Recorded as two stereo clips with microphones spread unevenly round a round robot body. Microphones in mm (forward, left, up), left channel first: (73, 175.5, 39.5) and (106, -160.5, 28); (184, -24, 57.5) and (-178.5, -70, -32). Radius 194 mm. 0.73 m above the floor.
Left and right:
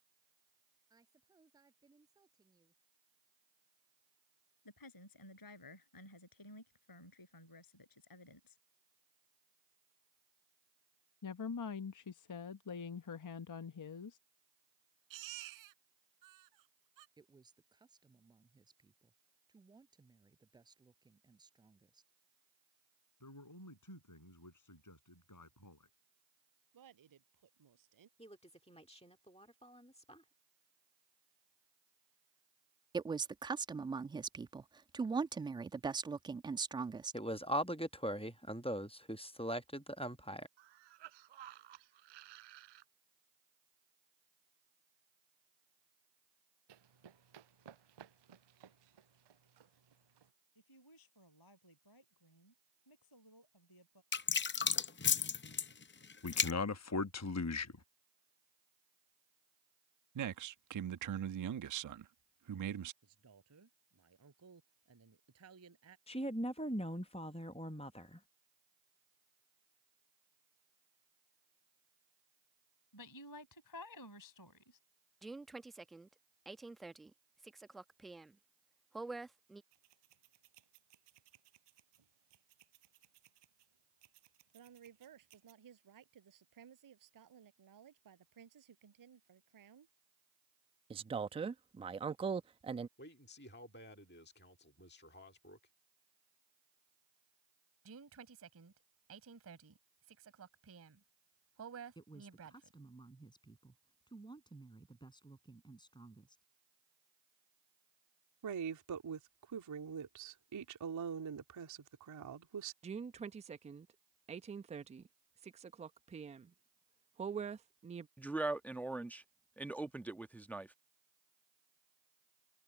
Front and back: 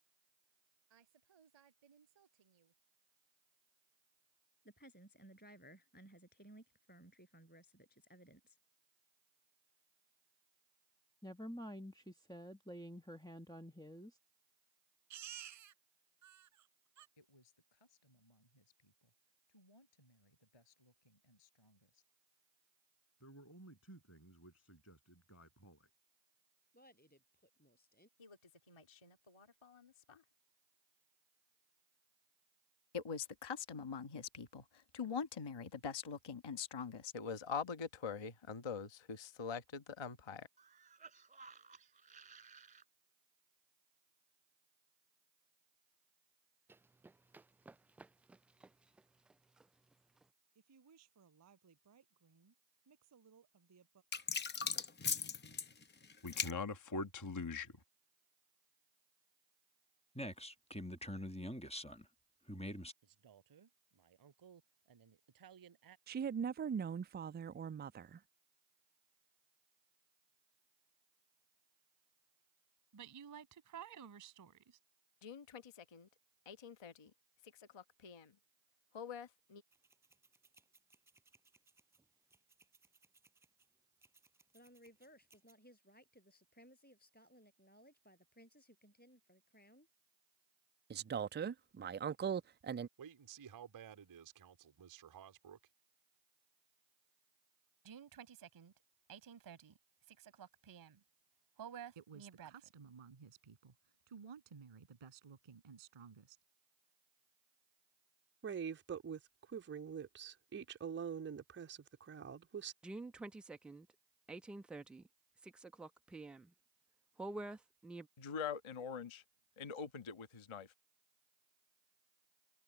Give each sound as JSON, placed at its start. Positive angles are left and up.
{"t": 0.9, "sound": "a woman speaking", "azimuth_deg": -165}
{"t": 4.7, "sound": "a woman speaking", "azimuth_deg": 75}
{"t": 11.2, "sound": "a woman speaking", "azimuth_deg": 95}
{"t": 15.1, "sound": "a baby crying", "azimuth_deg": -130}
{"t": 17.2, "sound": "a woman speaking", "azimuth_deg": -5}
{"t": 23.2, "sound": "a man speaking", "azimuth_deg": 65}
{"t": 26.7, "sound": "a woman speaking", "azimuth_deg": -60}
{"t": 28.2, "sound": "a woman speaking", "azimuth_deg": 25}
{"t": 32.9, "sound": "a woman speaking", "azimuth_deg": -10}
{"t": 37.1, "sound": "a man speaking", "azimuth_deg": 20}
{"t": 40.6, "sound": "a cough", "azimuth_deg": -100}
{"t": 46.7, "sound": "running footsteps", "azimuth_deg": -85}
{"t": 50.5, "sound": "a woman speaking", "azimuth_deg": 135}
{"t": 54.1, "sound": "dripping", "azimuth_deg": 70}
{"t": 56.2, "sound": "a man speaking", "azimuth_deg": 55}
{"t": 60.1, "sound": "a man speaking", "azimuth_deg": -75}
{"t": 63.0, "sound": "a man speaking", "azimuth_deg": -140}
{"t": 66.1, "sound": "a woman speaking", "azimuth_deg": 165}
{"t": 72.9, "sound": "a woman speaking", "azimuth_deg": 140}
{"t": 75.2, "sound": "a woman speaking", "azimuth_deg": 5}
{"t": 79.7, "sound": "scissors", "azimuth_deg": -90}
{"t": 84.5, "sound": "a woman speaking", "azimuth_deg": -55}
{"t": 90.9, "sound": "a man speaking", "azimuth_deg": -150}
{"t": 93.0, "sound": "a man speaking", "azimuth_deg": 160}
{"t": 97.8, "sound": "a woman speaking", "azimuth_deg": -140}
{"t": 102.0, "sound": "a woman speaking", "azimuth_deg": 175}
{"t": 108.4, "sound": "a woman speaking", "azimuth_deg": -120}
{"t": 112.8, "sound": "a woman speaking", "azimuth_deg": -120}
{"t": 118.2, "sound": "a man speaking", "azimuth_deg": 10}